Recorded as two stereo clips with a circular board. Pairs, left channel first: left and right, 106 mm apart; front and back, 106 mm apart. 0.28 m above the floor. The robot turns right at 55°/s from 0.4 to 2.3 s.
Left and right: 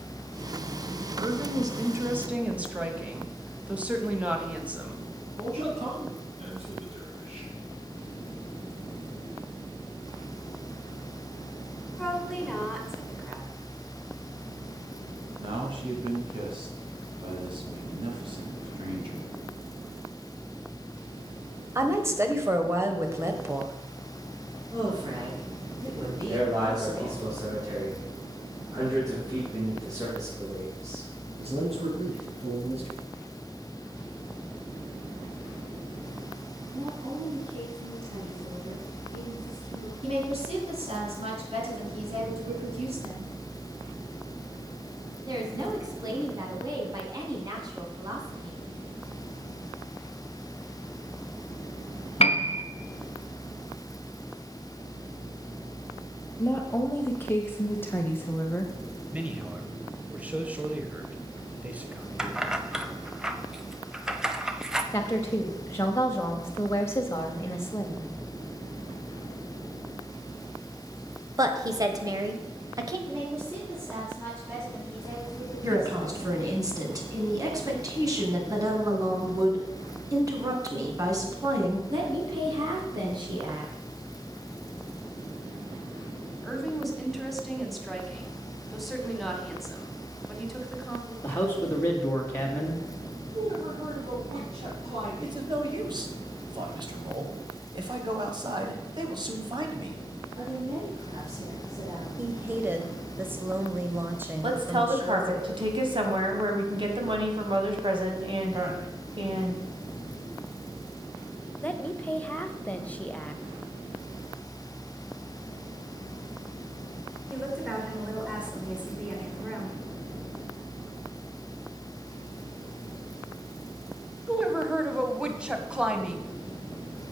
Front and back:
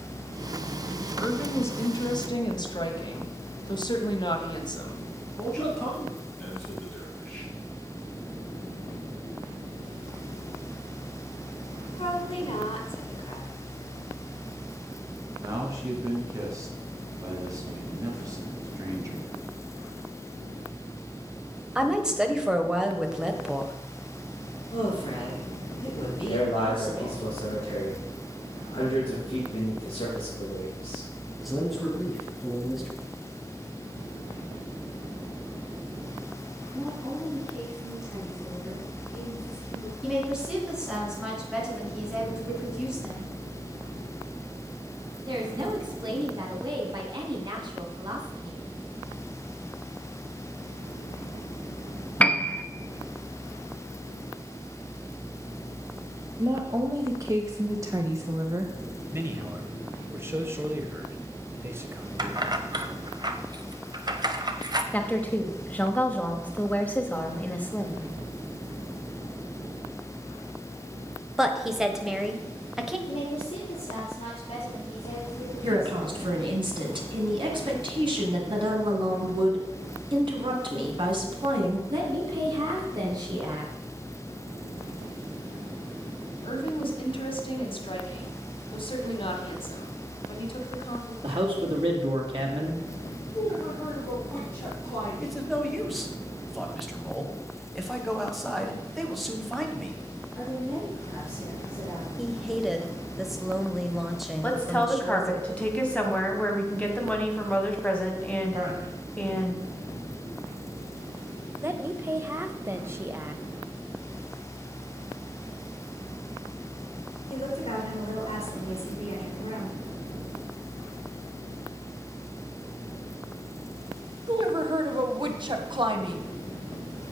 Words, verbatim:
Irving was interesting and striking, though certainly not handsome. Hold your tongue, answered the dervish. Probably not, said the crab. Now she had been kissed by this magnificent stranger. I might study for a while with Letpo. Oh, Fred, it would be there lies a peaceful cemetery, hundreds of feet beneath the surface of the waves. Sounds relief, full of mystery. Not only occasional times, he may perceive the sounds much better than he is able to reproduce them. There is no explaining that away by any natural philosophy. Not only the cakes and the tidies, however. Many, however, were so sorely hurt that they succumbed. Chapter two. Jean Valjean still wears his arm in a sling. But, he said to Mary, a king may receive his sounds much better than he is able to. Here I paused for an instant, in the expectation that Madame Lalande would interrupt me by supplying, let me pay half, then she added. Irving was interesting and striking, though certainly not handsome, but he took the compliment. The house with the red door, cabman. Who ever heard of a woodchuck flying? It's of no use, thought Mister Mole. If I go outside, they will soon find me. Are there many crabs here? He hated this lonely launching. Let's tell the carpet to take us somewhere where we can get the money for Mother's present and, uh, and... Let me pay half, then, she asked. He looked about him a little askingly as he re-entered the room. Who ever heard of a woodchuck climbing?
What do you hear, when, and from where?
1.2 s a woman speaking: 80° right, 1.5 m; by 5.1 s 20° right, 1.5 m
5.4 s a man speaking: 85° right, 6 m
12.0 s a woman speaking: 5° right, 2.5 m
15.4 s a man speaking: 125° right, 3 m
21.8 s a woman speaking: 105° right, 1.3 m
24.7 s a man speaking: 40° right, 4.5 m
26.3 s a man speaking: 40° right, 4 m
31.4 s a man speaking: 90° right, 4 m
36.7 s a woman speaking: 95° right, 3.5 m
40.0 s a woman speaking: 100° right, 4 m
45.3 s a woman speaking: 140° right, 2.5 m
52.2 s a piano: 75° left, 0.6 m
56.4 s a woman speaking: 145° left, 1.1 m
59.1 s a man speaking: 150° right, 1.2 m
62.2 s keys jangling: 175° right, 0.9 m
64.9 s a woman speaking: 65° left, 1.0 m
71.4 s a woman speaking: 95° right, 1.3 m
73.1 s a woman speaking: 30° right, 4.5 m
75.6 s a woman speaking: 145° right, 3 m
81.9 s a woman speaking: 130° right, 3 m
86.4 s a woman speaking: straight ahead, 2 m
91.2 s a man speaking: 155° left, 2.5 m
93.3 s a woman speaking: 70° right, 6 m
95.2 s a man speaking: 90° right, 1.9 m
100.3 s a woman speaking: 100° right, 4 m
102.2 s a woman speaking: 95° right, 0.9 m
104.4 s a woman speaking: 75° right, 2 m
108.5 s a man speaking: 140° right, 2.5 m
111.6 s a woman speaking: 150° left, 1.0 m
117.3 s a woman speaking: 10° right, 3.5 m
124.3 s a woman speaking: 170° right, 1.5 m